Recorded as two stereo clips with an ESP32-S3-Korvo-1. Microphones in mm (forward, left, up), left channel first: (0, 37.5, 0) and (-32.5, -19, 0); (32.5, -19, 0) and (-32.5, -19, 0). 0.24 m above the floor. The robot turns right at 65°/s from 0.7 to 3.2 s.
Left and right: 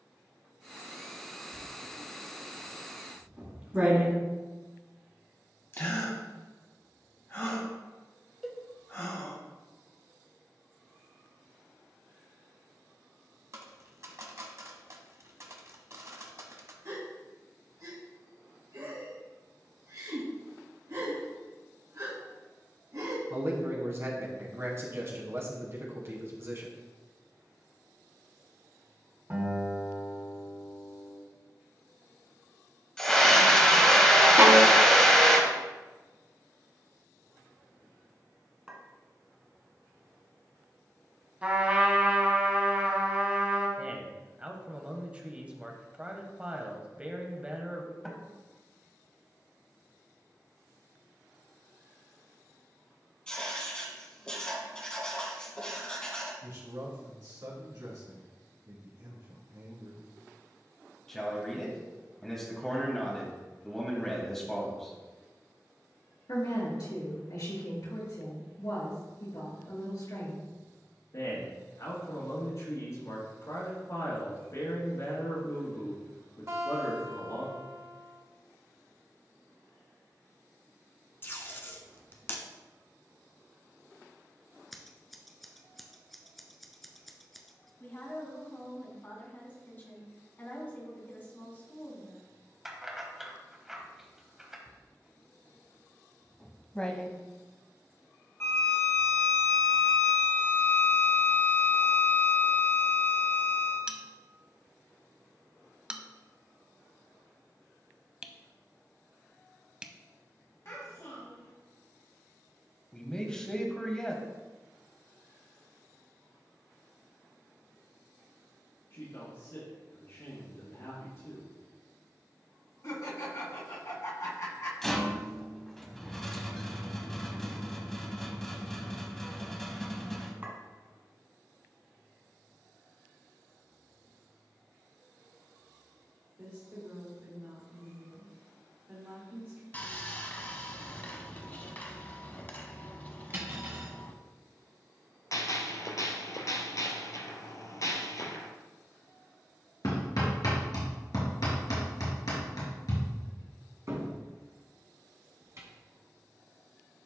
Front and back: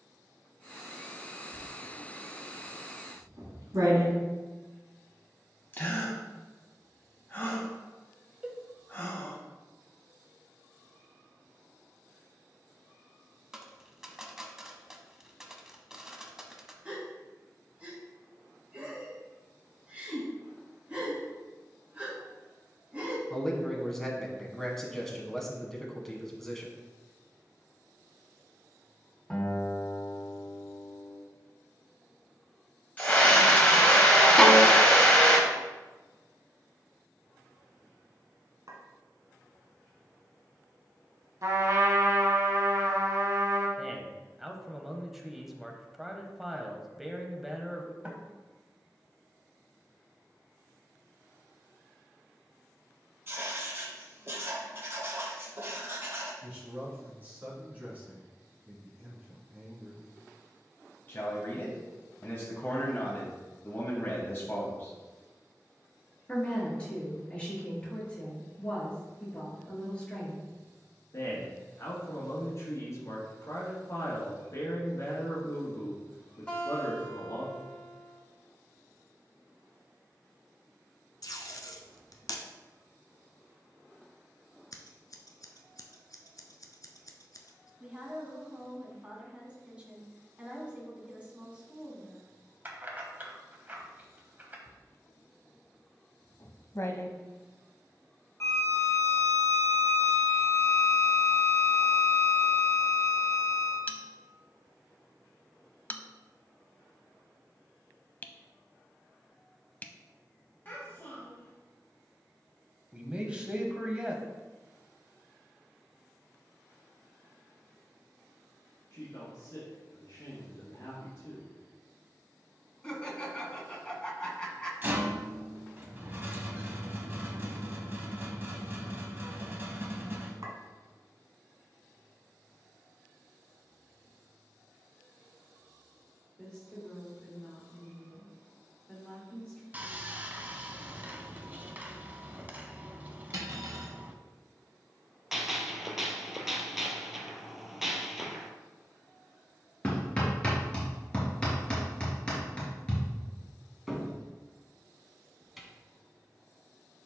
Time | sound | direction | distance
1.5 | writing | 70° left | 2.5 m
5.7 | a gasp | 35° left | 1.3 m
8.4 | a cowbell | 145° left | 0.7 m
13.5 | a dropped coin | 100° right | 0.9 m
16.9 | a gasp | 110° right | 2 m
23.3 | a man speaking | 85° right | 1.7 m
29.3 | a guitar | 80° right | 2 m
33.0 | a scream | 5° left | 1.1 m
34.4 | a violin | 80° right | 0.9 m
38.7 | a clink | 165° left | 1.5 m
41.4 | a trumpet | 175° left | 1.3 m
43.8 | a man speaking | 100° right | 0.9 m
48.0 | knocking | 150° left | 1.3 m
53.3 | writing | 135° left | 1.5 m
56.4 | a man speaking | 120° right | 2.5 m
61.1 | a man speaking | 15° right | 1.3 m
66.3 | a woman speaking | 70° left | 3.5 m
71.1 | a man speaking | 35° left | 3 m
76.5 | a guitar | 75° right | 2.5 m
81.2 | tape being pulled | 5° left | 0.8 m
84.7 | scissors | 30° right | 0.8 m
87.8 | a woman speaking | 110° left | 2 m
92.7 | keys jangling | 165° left | 1.1 m
94.7 | writing | 5° right | 0.6 m
98.4 | a violin | 15° left | 0.6 m
103.9 | a bell | 55° right | 0.5 m
110.7 | a child speaking | 45° left | 1.7 m
112.9 | a man speaking | 125° left | 1.0 m
118.9 | a man speaking | 40° left | 3 m
122.8 | laughter | 70° left | 1.9 m
124.8 | a rattle | 140° left | 1.0 m
130.4 | a clink | 175° right | 1.8 m
136.4 | a woman speaking | 75° right | 2.5 m
139.7 | sawing | 120° left | 0.6 m
143.3 | cutlery clinking | 170° right | 1.4 m
145.3 | a gunshot | 95° left | 0.9 m
149.8 | hammering | 70° left | 2.5 m
153.9 | a cupboard door | 90° right | 1.3 m